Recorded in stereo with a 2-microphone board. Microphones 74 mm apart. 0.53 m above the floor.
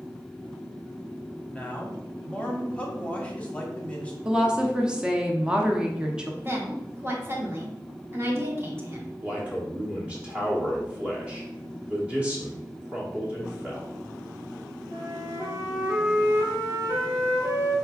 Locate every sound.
1.5 s a man speaking: 20° left (ahead or behind), 1.0 m
4.2 s a woman speaking: 10° right (ahead or behind), 0.7 m
6.4 s a woman speaking: 30° right (ahead or behind), 1.0 m
9.2 s a man speaking: 15° right (ahead or behind), 1.4 m
14.9 s a flute: 50° right (ahead or behind), 1.3 m